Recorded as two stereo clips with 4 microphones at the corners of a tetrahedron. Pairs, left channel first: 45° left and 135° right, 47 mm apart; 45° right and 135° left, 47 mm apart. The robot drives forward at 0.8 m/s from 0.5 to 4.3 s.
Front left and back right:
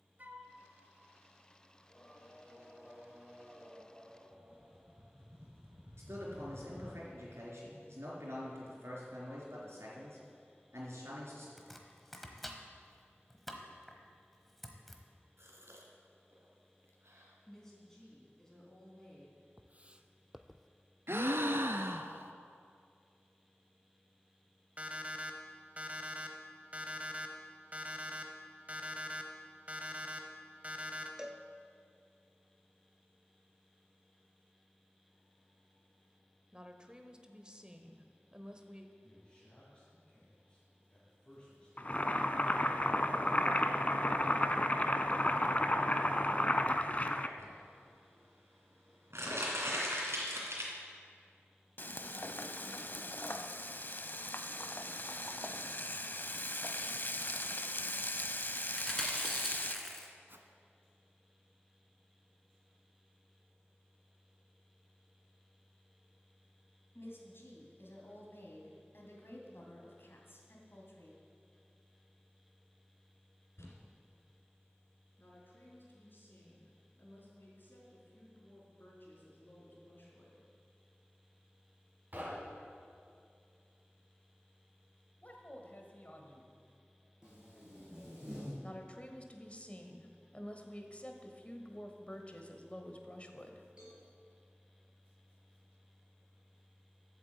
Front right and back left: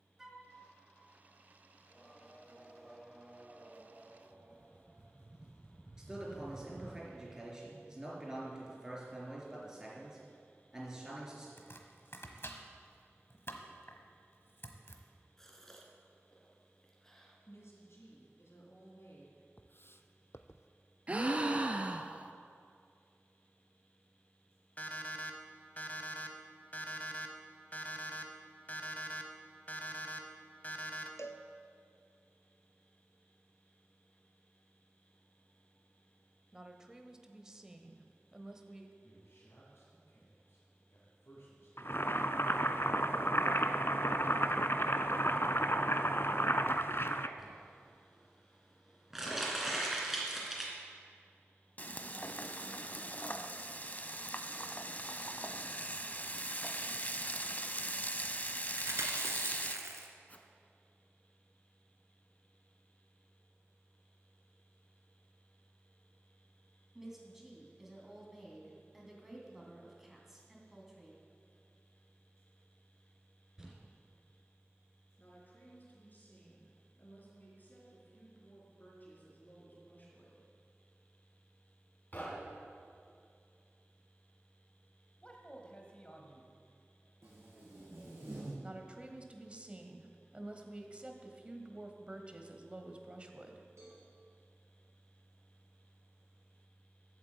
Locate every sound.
0.2 s a flute: 150° right, 1.4 m
1.8 s singing: 10° left, 1.5 m; by 5.3 s 175° left, 1.6 m
4.3 s a rattle: 150° right, 4.5 m
6.0 s a man speaking: 150° right, 4 m
11.6 s chopping: 45° right, 1.1 m
15.4 s a gasp: 125° right, 2 m
17.5 s a woman speaking: 35° right, 3.5 m
19.6 s footsteps: 90° right, 0.6 m; by 20.7 s 40° right, 0.8 m
21.1 s a gasp: 165° right, 0.8 m
24.8 s an alarm clock: 90° right, 0.9 m
31.2 s a cowbell: 60° right, 0.7 m
36.5 s a woman speaking: 170° right, 0.9 m
39.0 s a man speaking: 20° right, 2.5 m
41.8 s boiling: 15° right, 0.6 m
47.4 s crumpling: 140° right, 2.5 m
51.8 s frying: 5° left, 0.6 m
58.8 s chewing: 125° left, 1.8 m
60.3 s a whoosh: 100° right, 1.2 m
67.0 s a woman speaking: 55° left, 2.5 m
73.6 s crumpling: 55° left, 2.5 m
75.2 s a woman speaking: 5° left, 4 m
82.1 s knocking: 90° right, 2.5 m
85.2 s a man speaking: 10° left, 1.5 m
87.2 s tape being pulled: 150° left, 4 m
88.6 s a woman speaking: 85° left, 1.2 m
93.8 s a cowbell: 155° left, 5 m